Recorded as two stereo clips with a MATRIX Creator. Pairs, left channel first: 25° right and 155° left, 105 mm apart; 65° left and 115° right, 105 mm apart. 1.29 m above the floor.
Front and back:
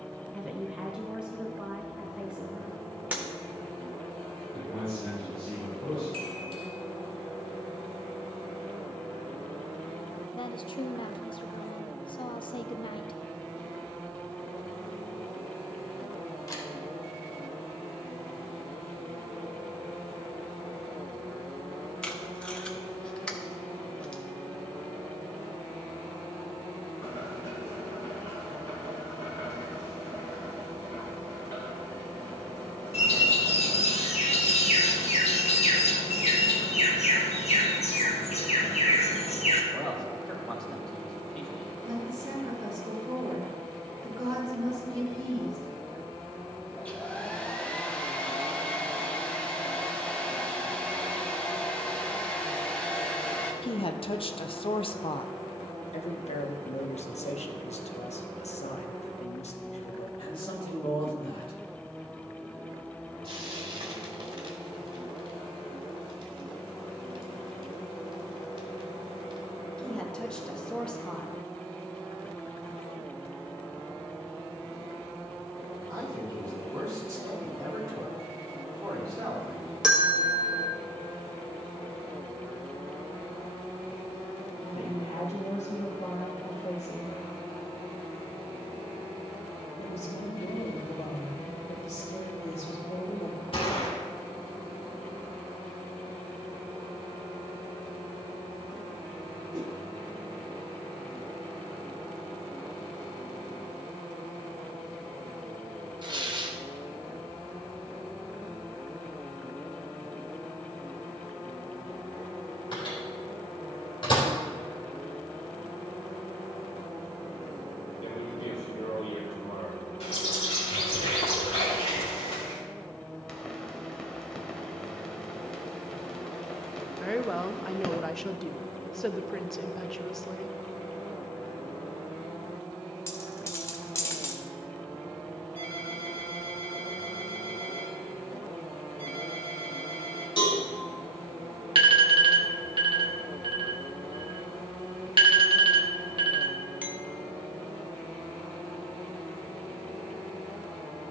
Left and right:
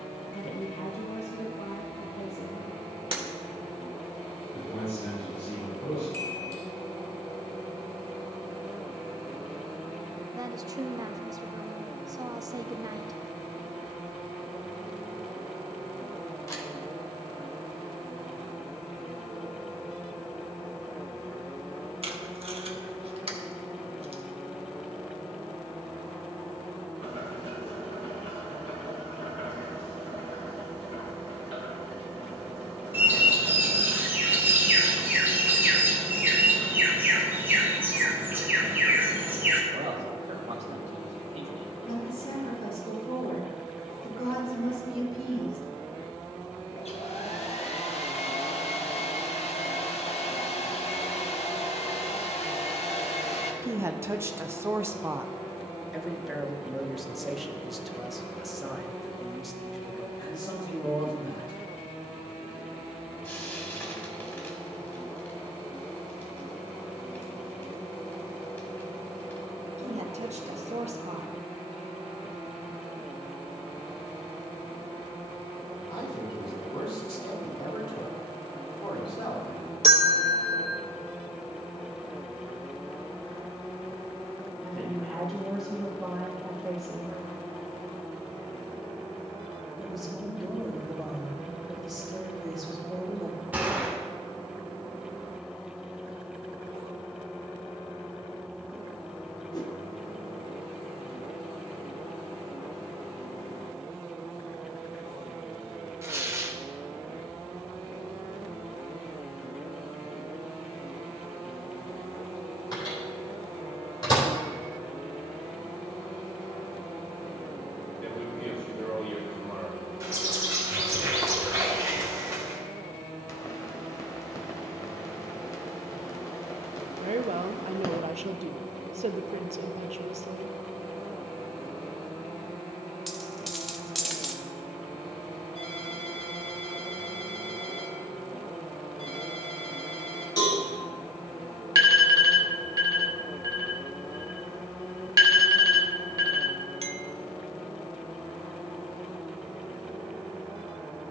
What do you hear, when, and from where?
0.3 s a woman speaking: 75° left, 0.8 m
3.1 s breaking glass: 130° right, 1.4 m
4.5 s a man speaking: 60° left, 4 m
6.1 s a chime: 135° left, 1.5 m
10.3 s a woman speaking: 60° right, 0.5 m
16.5 s a camera shutter: 20° left, 1.3 m
22.0 s tape being pulled: 100° right, 0.9 m
27.0 s boiling: 50° left, 4.5 m
32.9 s a bird: 40° right, 1.1 m
39.7 s a man speaking: 105° right, 1.7 m
41.8 s a woman speaking: 105° left, 3.5 m
46.8 s a hair dryer: 55° left, 0.9 m
53.6 s a woman speaking: 45° right, 0.5 m
55.9 s a man speaking: 20° right, 0.8 m
60.2 s a man speaking: 15° left, 2 m
63.2 s frying: 135° left, 1.5 m
69.8 s a woman speaking: 105° right, 1.3 m
75.9 s a man speaking: 95° left, 3.5 m
79.8 s a bell: 120° right, 1.7 m
84.6 s a woman speaking: 25° right, 1.9 m
89.8 s a woman speaking: 25° right, 3 m
93.5 s a gunshot: 40° right, 1.4 m
99.5 s a whoosh: 115° left, 1.1 m
106.0 s tearing paper: 170° right, 0.8 m
112.7 s a microwave: 20° left, 3.5 m
118.0 s a man speaking: 10° right, 3 m
120.0 s a bird: 45° right, 2.5 m
123.3 s a pop: 55° left, 1.2 m
127.0 s a woman speaking: 110° right, 0.5 m
133.1 s a dropped coin: 15° right, 0.7 m
135.6 s a ringtone: 50° left, 4 m
140.4 s a cowbell: 20° left, 2.5 m
141.8 s an alarm: 165° right, 1.1 m
146.8 s a clink: 130° right, 0.5 m